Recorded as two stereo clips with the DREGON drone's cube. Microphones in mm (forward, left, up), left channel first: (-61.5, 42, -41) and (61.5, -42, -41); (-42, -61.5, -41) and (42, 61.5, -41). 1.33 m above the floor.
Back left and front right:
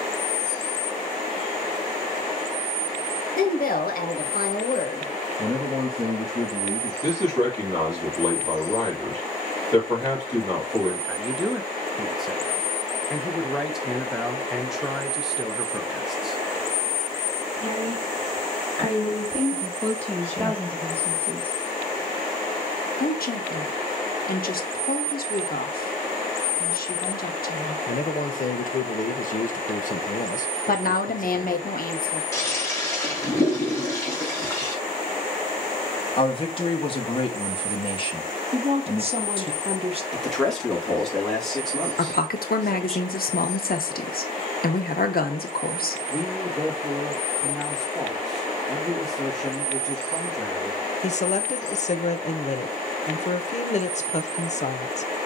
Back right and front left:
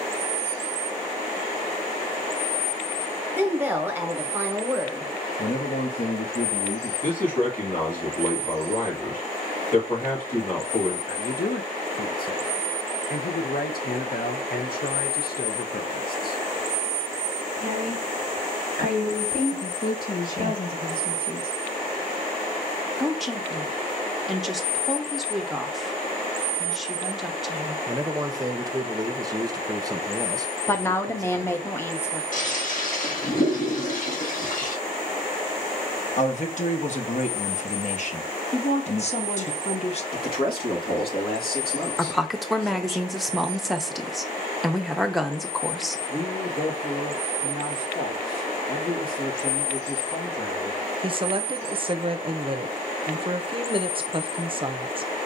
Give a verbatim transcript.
Then Bell added a final word. Another one thing which we believe is this is recognized of late by writers that perhaps did not fully. How do you do it? He would say. And he would write in Bell and try to still her protests. Harry, are you weeping? Thousands of instances. Go gently and just pull his wig off. And she went up to him. Another one thing which we believe is used to prove something else. But now the man made no answer. Our victory was a great one for the nation. We wanted someone to understand. At the terrestrial polls the last six months. Our pockets were magazines of small necessities. And we had our guns, of course. We therefore announced false every assertion which is contrary. He selected a cigarette and lit it, and for a few minutes puffed in silence.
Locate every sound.
3.4 s a woman speaking: 130° left, 1.1 m
5.4 s a man speaking: 120° right, 1.2 m
7.0 s a man speaking: 145° right, 3.5 m
11.1 s a man speaking: 120° right, 0.6 m
17.6 s a woman speaking: 140° right, 3.5 m
19.5 s a woman speaking: 135° right, 1.2 m
23.0 s a woman speaking: 145° left, 0.8 m
27.9 s a man speaking: 120° left, 0.7 m
30.7 s a woman speaking: 160° left, 0.8 m
32.3 s a toilet flushing: 145° right, 1.5 m
36.2 s a man speaking: 160° right, 1.1 m
38.5 s a woman speaking: 80° right, 0.9 m
40.1 s a man speaking: 125° right, 2 m
42.0 s a woman speaking: 145° left, 0.7 m
46.1 s a man speaking: 135° right, 1.5 m
51.0 s a woman speaking: 110° left, 0.6 m